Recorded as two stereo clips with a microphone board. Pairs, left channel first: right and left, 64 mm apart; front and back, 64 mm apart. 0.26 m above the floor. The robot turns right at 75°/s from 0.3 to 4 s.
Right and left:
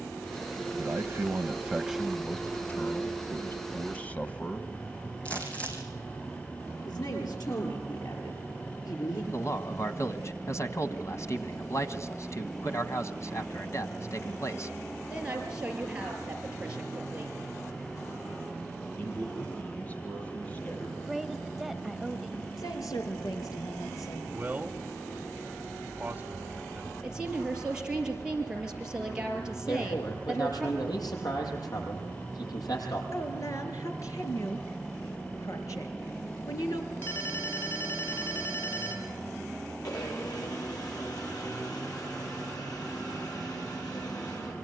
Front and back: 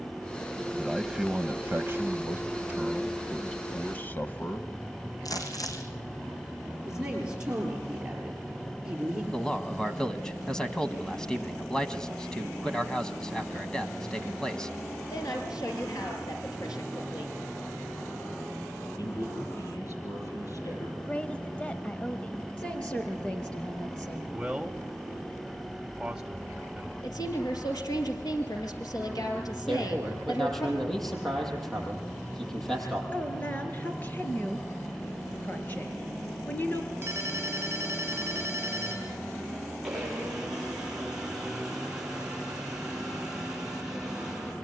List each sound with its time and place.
0.8 s a man speaking: 80° left, 1.1 m; by 5.2 s 40° right, 1.1 m
5.2 s crumpling: 20° right, 4.5 m
6.8 s a woman speaking: 105° right, 6 m
9.3 s a man speaking: 75° right, 1.5 m
15.1 s a woman speaking: 15° left, 6.5 m
19.0 s a man speaking: 20° right, 9 m
21.1 s a woman speaking: 5° left, 1.0 m
22.6 s a woman speaking: 75° right, 5 m
24.3 s a man speaking: 110° left, 1.0 m
27.0 s a woman speaking: 15° left, 5.5 m
29.7 s a man speaking: 85° right, 7.5 m
33.1 s a woman speaking: 65° right, 4 m
37.0 s a ringtone: 130° right, 3.5 m
39.8 s a blender: 100° right, 8 m